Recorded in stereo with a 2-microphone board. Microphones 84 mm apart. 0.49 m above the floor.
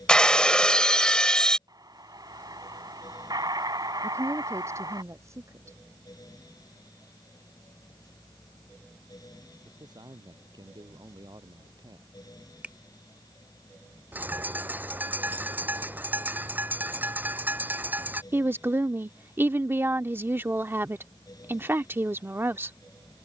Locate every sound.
0.1 s breaking glass: 10° left (ahead or behind)
1.7 s an explosion: 55° right (ahead or behind)
4.0 s a woman speaking: 40° right (ahead or behind)
9.6 s a man speaking: 60° right (ahead or behind)
12.6 s a finger snap: 20° right (ahead or behind)
14.1 s a bird: 25° right (ahead or behind)
18.3 s a woman speaking: 30° right (ahead or behind)